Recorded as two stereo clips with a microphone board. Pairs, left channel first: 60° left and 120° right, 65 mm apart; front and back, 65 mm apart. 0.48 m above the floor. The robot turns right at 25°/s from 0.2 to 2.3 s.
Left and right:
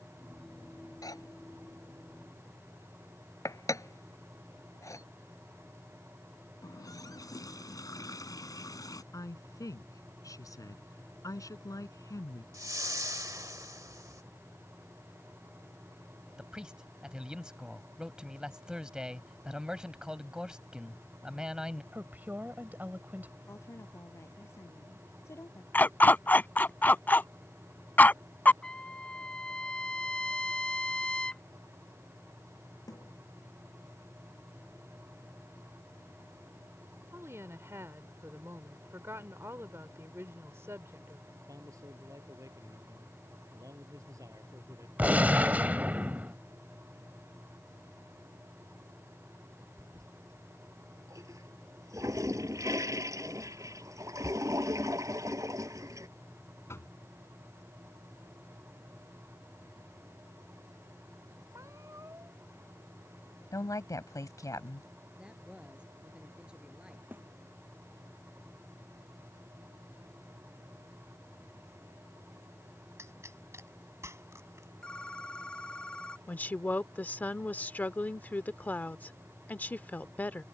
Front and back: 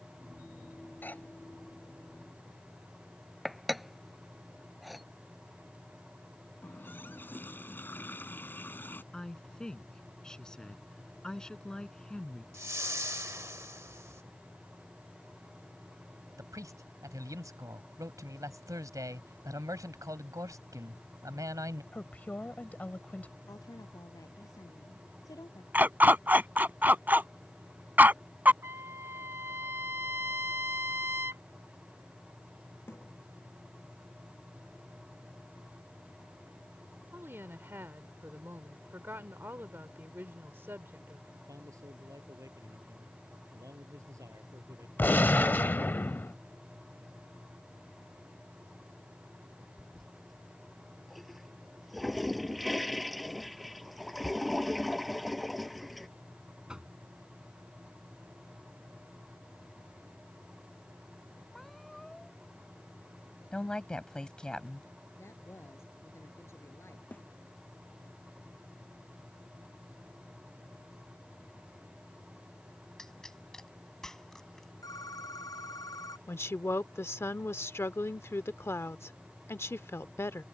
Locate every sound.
1.0 s cutlery clinking: 60° left; by 5.0 s 90° left
6.6 s a running tap: 55° left
9.1 s a woman speaking: 80° left
12.5 s a whoosh: 140° right
16.4 s a man speaking: 165° left
21.9 s a woman speaking: 65° right
23.5 s a woman speaking: 20° left
25.7 s a dog barking: 120° left
28.6 s a trumpet: 135° left
32.9 s a snare drum: 50° left
37.1 s a woman speaking: 140° right
41.3 s a man speaking: 150° right
45.0 s a gunshot: 60° right
49.8 s a toilet flushing: 90° right
56.7 s knocking: 105° left
61.5 s a cat meowing: 85° right
63.5 s a woman speaking: 75° left
65.2 s a woman speaking: 45° right
67.1 s a snare drum: 60° right
73.0 s a pop: 85° right
74.8 s a phone ringing: 15° right
76.3 s a woman speaking: 10° left